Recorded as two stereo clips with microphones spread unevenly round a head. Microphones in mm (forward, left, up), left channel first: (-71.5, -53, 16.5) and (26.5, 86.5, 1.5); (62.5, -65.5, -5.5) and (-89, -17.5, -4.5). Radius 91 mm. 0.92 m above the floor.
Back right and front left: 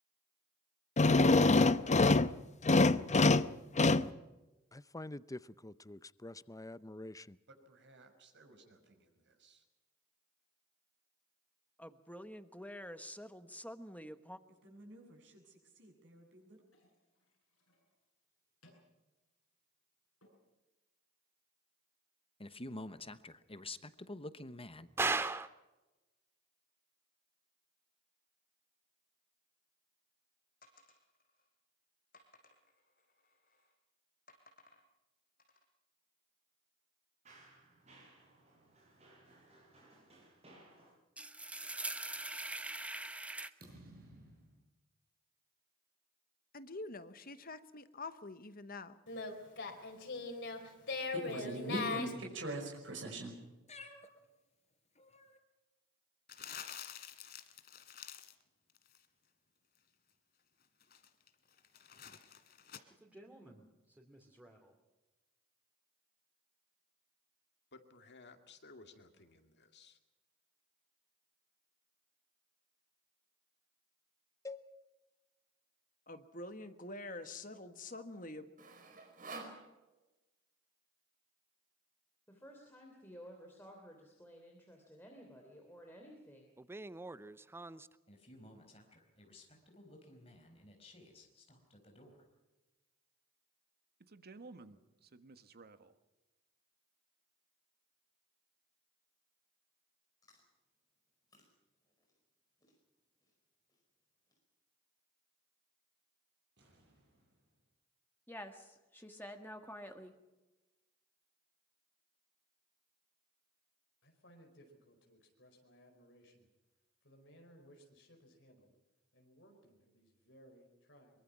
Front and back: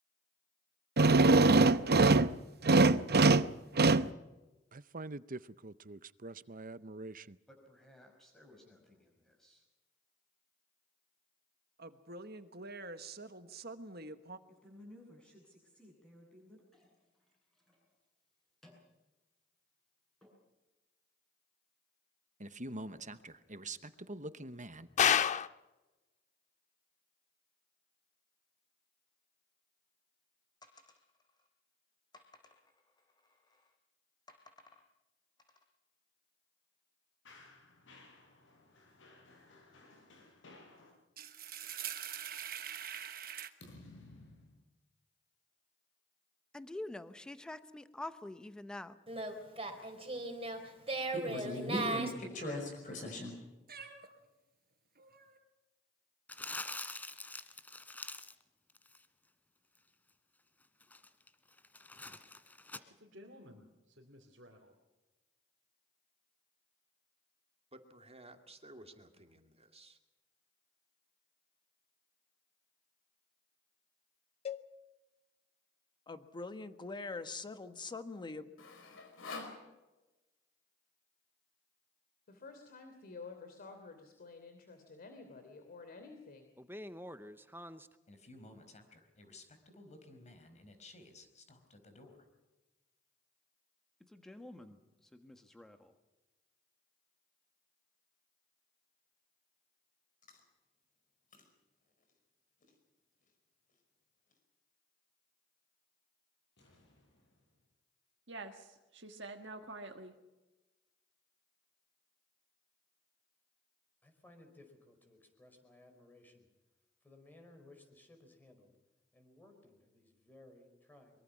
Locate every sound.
1.0 s a drill: 175° right, 0.7 m
4.7 s a man speaking: 165° left, 0.5 m
7.5 s a man speaking: 70° left, 5.5 m
11.8 s a woman speaking: 150° left, 1.4 m
14.5 s a woman speaking: 70° left, 7.5 m
16.7 s a clink: 105° right, 9.5 m
22.4 s a man speaking: straight behind, 1.1 m
25.0 s a gunshot: 25° right, 0.6 m
30.6 s a dropped coin: 80° right, 3.5 m
37.2 s running footsteps: straight ahead, 7.5 m; by 40.9 s 5° right, 9.5 m
41.2 s frying: 135° left, 1.1 m
43.6 s a thud: 10° left, 8 m
46.5 s a woman speaking: 100° right, 1.1 m
49.1 s singing: 145° right, 4 m
51.1 s a man speaking: 35° left, 5.5 m
53.7 s a cat meowing: 175° right, 3 m
56.3 s crumpling: 95° right, 1.5 m
62.9 s a man speaking: 135° left, 3 m
67.7 s a man speaking: 145° right, 2.5 m
74.5 s a cowbell: 50° right, 0.9 m
76.1 s a woman speaking: 80° right, 1.5 m
78.6 s sawing: 5° left, 4.5 m
82.3 s a woman speaking: 45° right, 3 m
86.6 s a man speaking: 100° left, 0.7 m
88.1 s a man speaking: 65° right, 4.5 m
94.0 s a man speaking: 70° left, 1.5 m
100.2 s chewing: 55° right, 5.5 m
106.6 s an explosion: 20° left, 8.5 m
108.3 s a woman speaking: 155° left, 1.5 m
114.0 s a man speaking: 95° right, 5 m